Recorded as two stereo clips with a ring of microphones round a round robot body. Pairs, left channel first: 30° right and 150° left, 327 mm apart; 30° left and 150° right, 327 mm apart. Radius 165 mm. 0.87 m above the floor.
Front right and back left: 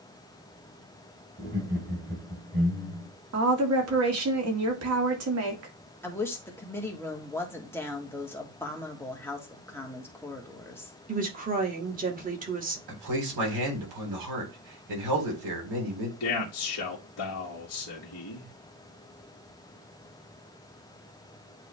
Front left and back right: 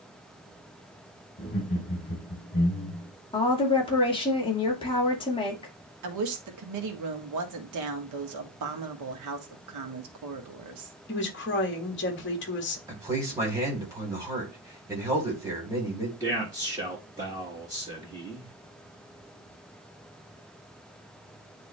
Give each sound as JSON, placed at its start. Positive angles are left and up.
{"t": 1.4, "sound": "laughter", "azimuth_deg": 90, "distance_m": 4.0}
{"t": 3.3, "sound": "a woman speaking", "azimuth_deg": 105, "distance_m": 1.8}
{"t": 6.0, "sound": "a woman speaking", "azimuth_deg": -115, "distance_m": 1.4}
{"t": 11.1, "sound": "a woman speaking", "azimuth_deg": 85, "distance_m": 1.7}
{"t": 12.9, "sound": "a man speaking", "azimuth_deg": 130, "distance_m": 3.0}
{"t": 16.2, "sound": "a man speaking", "azimuth_deg": -70, "distance_m": 1.4}